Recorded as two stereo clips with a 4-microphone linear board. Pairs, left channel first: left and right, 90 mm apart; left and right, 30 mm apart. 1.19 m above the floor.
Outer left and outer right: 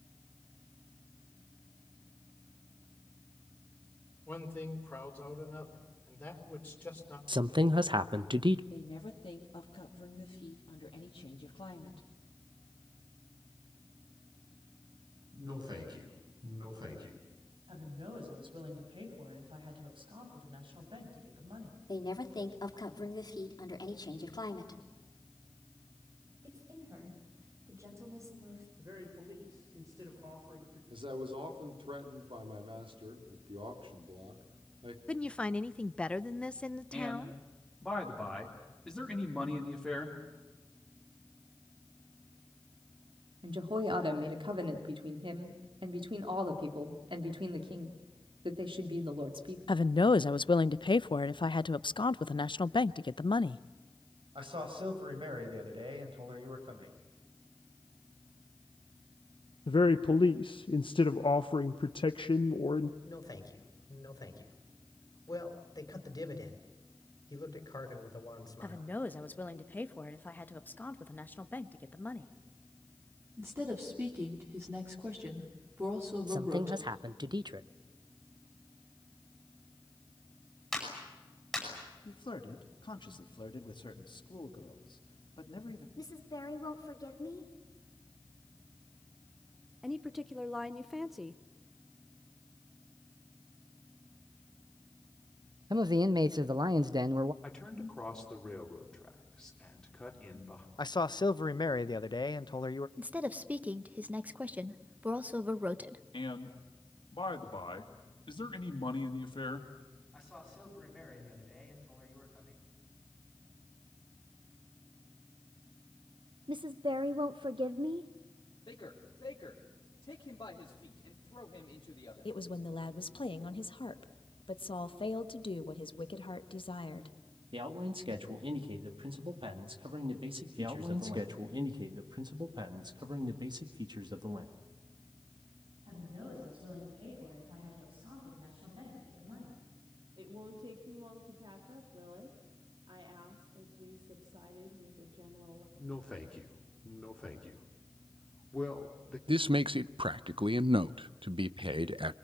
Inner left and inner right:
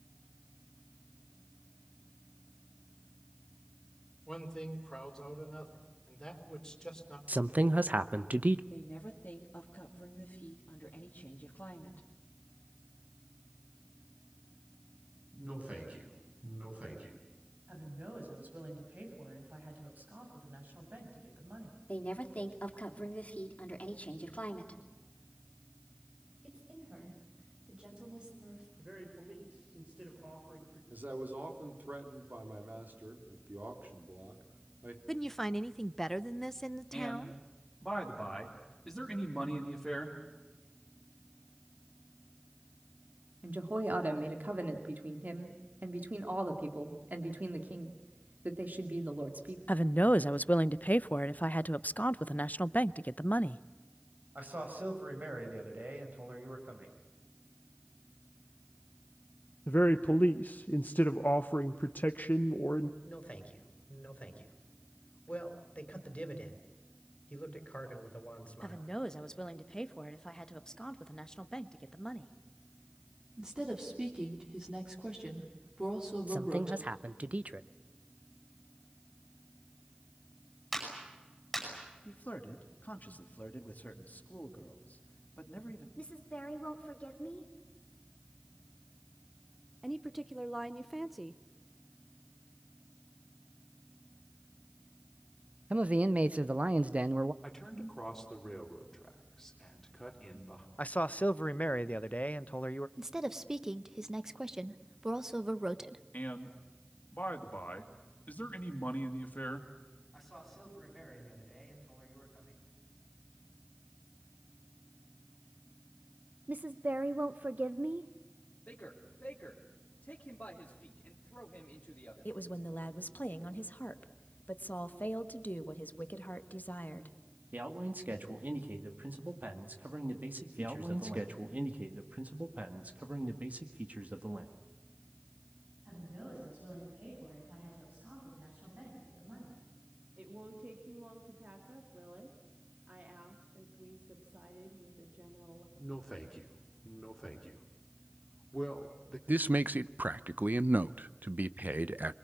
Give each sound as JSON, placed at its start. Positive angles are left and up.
{"t": 4.3, "sound": "a man speaking", "side_deg": 15, "distance_m": 4.0}
{"t": 7.3, "sound": "a woman speaking", "side_deg": -65, "distance_m": 0.9}
{"t": 8.7, "sound": "a woman speaking", "side_deg": 75, "distance_m": 2.5}
{"t": 15.3, "sound": "a man speaking", "side_deg": -50, "distance_m": 8.0}
{"t": 17.7, "sound": "a woman speaking", "side_deg": -70, "distance_m": 6.5}
{"t": 21.9, "sound": "a woman speaking", "side_deg": 50, "distance_m": 3.0}
{"t": 26.4, "sound": "a woman speaking", "side_deg": -35, "distance_m": 6.5}
{"t": 28.8, "sound": "a man speaking", "side_deg": -35, "distance_m": 5.0}
{"t": 30.9, "sound": "a man speaking", "side_deg": -80, "distance_m": 4.0}
{"t": 35.1, "sound": "a woman speaking", "side_deg": 10, "distance_m": 0.6}
{"t": 36.9, "sound": "a man speaking", "side_deg": 0, "distance_m": 3.0}
{"t": 43.4, "sound": "a woman speaking", "side_deg": -70, "distance_m": 2.0}
{"t": 49.7, "sound": "a woman speaking", "side_deg": 60, "distance_m": 0.5}
{"t": 54.4, "sound": "a man speaking", "side_deg": -70, "distance_m": 5.0}
{"t": 59.7, "sound": "a man speaking", "side_deg": 70, "distance_m": 0.7}
{"t": 63.0, "sound": "a man speaking", "side_deg": 45, "distance_m": 3.5}
{"t": 68.6, "sound": "a woman speaking", "side_deg": 20, "distance_m": 1.4}
{"t": 73.4, "sound": "a woman speaking", "side_deg": -30, "distance_m": 3.0}
{"t": 76.3, "sound": "a woman speaking", "side_deg": -55, "distance_m": 0.8}
{"t": 80.7, "sound": "a clap", "side_deg": 0, "distance_m": 9.0}
{"t": 82.0, "sound": "a man speaking", "side_deg": 60, "distance_m": 2.5}
{"t": 86.0, "sound": "a woman speaking", "side_deg": 45, "distance_m": 3.5}
{"t": 89.8, "sound": "a woman speaking", "side_deg": -5, "distance_m": 0.8}
{"t": 95.7, "sound": "a man speaking", "side_deg": -50, "distance_m": 0.9}
{"t": 97.4, "sound": "a man speaking", "side_deg": 10, "distance_m": 4.0}
{"t": 100.8, "sound": "a man speaking", "side_deg": 55, "distance_m": 0.7}
{"t": 103.0, "sound": "a woman speaking", "side_deg": -15, "distance_m": 1.0}
{"t": 106.1, "sound": "a man speaking", "side_deg": 65, "distance_m": 2.5}
{"t": 110.1, "sound": "a man speaking", "side_deg": -5, "distance_m": 9.5}
{"t": 116.5, "sound": "a woman speaking", "side_deg": -65, "distance_m": 0.8}
{"t": 118.7, "sound": "a man speaking", "side_deg": 55, "distance_m": 3.0}
{"t": 122.2, "sound": "a woman speaking", "side_deg": 75, "distance_m": 1.5}
{"t": 127.5, "sound": "a man speaking", "side_deg": -80, "distance_m": 2.5}
{"t": 130.6, "sound": "a man speaking", "side_deg": -55, "distance_m": 1.6}
{"t": 135.8, "sound": "a woman speaking", "side_deg": -85, "distance_m": 10.0}
{"t": 140.2, "sound": "a woman speaking", "side_deg": -60, "distance_m": 3.0}
{"t": 145.8, "sound": "a man speaking", "side_deg": 5, "distance_m": 2.5}
{"t": 149.3, "sound": "a man speaking", "side_deg": -75, "distance_m": 0.6}